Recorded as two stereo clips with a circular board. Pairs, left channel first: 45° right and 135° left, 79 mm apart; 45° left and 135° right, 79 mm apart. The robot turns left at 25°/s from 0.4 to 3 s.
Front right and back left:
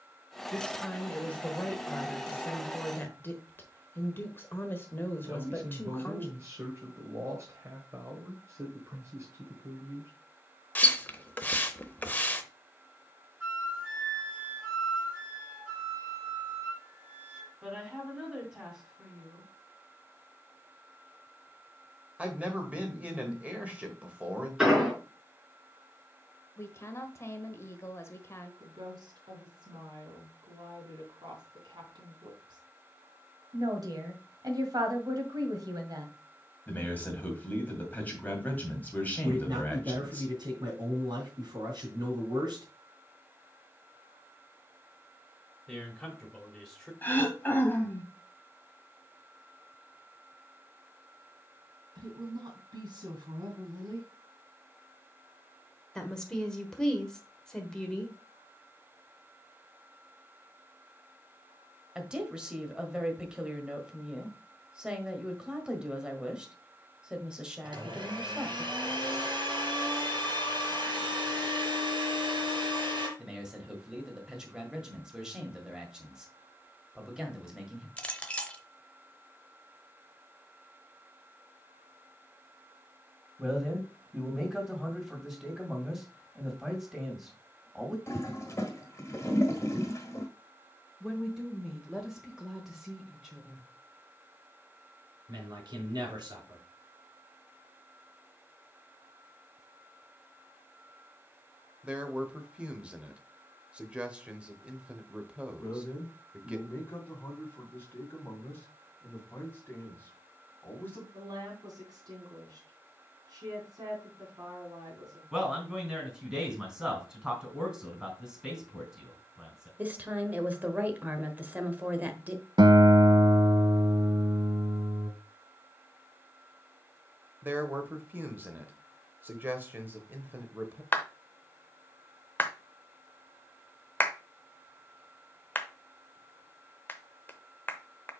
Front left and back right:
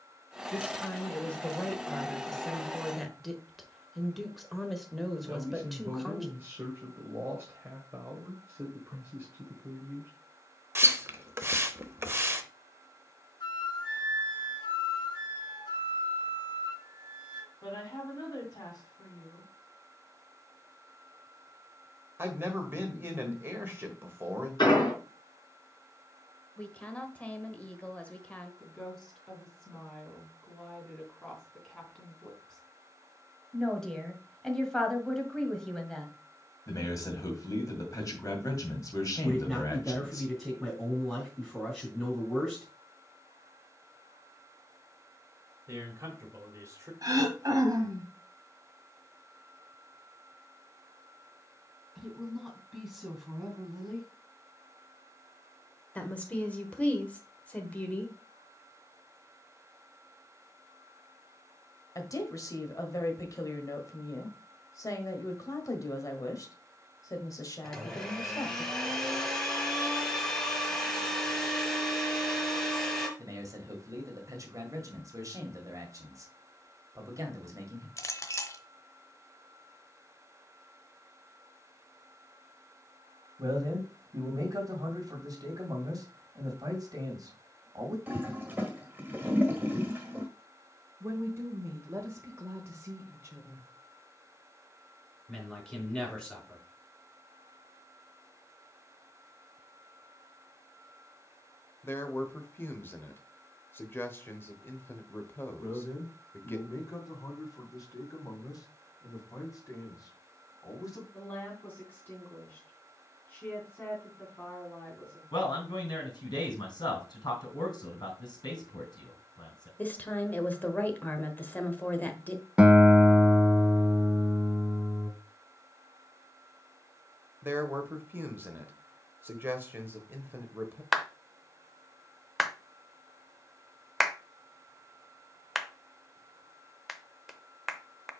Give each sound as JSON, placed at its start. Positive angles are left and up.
{"t": 0.5, "sound": "a woman speaking", "azimuth_deg": 15, "distance_m": 1.3}
{"t": 5.3, "sound": "a man speaking", "azimuth_deg": 170, "distance_m": 1.6}
{"t": 10.8, "sound": "a splash", "azimuth_deg": -100, "distance_m": 0.7}
{"t": 13.4, "sound": "a flute", "azimuth_deg": 65, "distance_m": 3.0}
{"t": 17.6, "sound": "a woman speaking", "azimuth_deg": 55, "distance_m": 3.0}
{"t": 22.2, "sound": "a man speaking", "azimuth_deg": -165, "distance_m": 1.7}
{"t": 24.6, "sound": "an explosion", "azimuth_deg": 50, "distance_m": 3.5}
{"t": 26.6, "sound": "a woman speaking", "azimuth_deg": -20, "distance_m": 1.1}
{"t": 28.6, "sound": "a woman speaking", "azimuth_deg": 125, "distance_m": 3.0}
{"t": 33.5, "sound": "a woman speaking", "azimuth_deg": 125, "distance_m": 1.7}
{"t": 36.7, "sound": "a man speaking", "azimuth_deg": 15, "distance_m": 2.0}
{"t": 39.2, "sound": "a man speaking", "azimuth_deg": 135, "distance_m": 3.0}
{"t": 45.7, "sound": "a man speaking", "azimuth_deg": -130, "distance_m": 1.7}
{"t": 47.0, "sound": "throat clearing", "azimuth_deg": -110, "distance_m": 1.4}
{"t": 52.0, "sound": "a woman speaking", "azimuth_deg": 135, "distance_m": 3.5}
{"t": 56.0, "sound": "a woman speaking", "azimuth_deg": 15, "distance_m": 1.3}
{"t": 62.0, "sound": "a woman speaking", "azimuth_deg": 60, "distance_m": 1.5}
{"t": 67.6, "sound": "a blender", "azimuth_deg": 130, "distance_m": 3.5}
{"t": 73.2, "sound": "a man speaking", "azimuth_deg": -150, "distance_m": 1.8}
{"t": 78.0, "sound": "a clink", "azimuth_deg": 20, "distance_m": 0.8}
{"t": 83.4, "sound": "a man speaking", "azimuth_deg": -140, "distance_m": 2.0}
{"t": 88.1, "sound": "a toilet flushing", "azimuth_deg": -80, "distance_m": 1.5}
{"t": 91.0, "sound": "a woman speaking", "azimuth_deg": -145, "distance_m": 1.1}
{"t": 95.3, "sound": "a man speaking", "azimuth_deg": 120, "distance_m": 3.5}
{"t": 101.8, "sound": "a man speaking", "azimuth_deg": 70, "distance_m": 1.0}
{"t": 105.6, "sound": "a man speaking", "azimuth_deg": 10, "distance_m": 2.0}
{"t": 111.1, "sound": "a woman speaking", "azimuth_deg": 110, "distance_m": 3.0}
{"t": 115.3, "sound": "a man speaking", "azimuth_deg": 55, "distance_m": 4.0}
{"t": 119.8, "sound": "a woman speaking", "azimuth_deg": 90, "distance_m": 1.0}
{"t": 122.6, "sound": "a guitar", "azimuth_deg": 150, "distance_m": 0.6}
{"t": 127.4, "sound": "a man speaking", "azimuth_deg": -175, "distance_m": 1.0}
{"t": 130.9, "sound": "a clap", "azimuth_deg": -50, "distance_m": 0.7}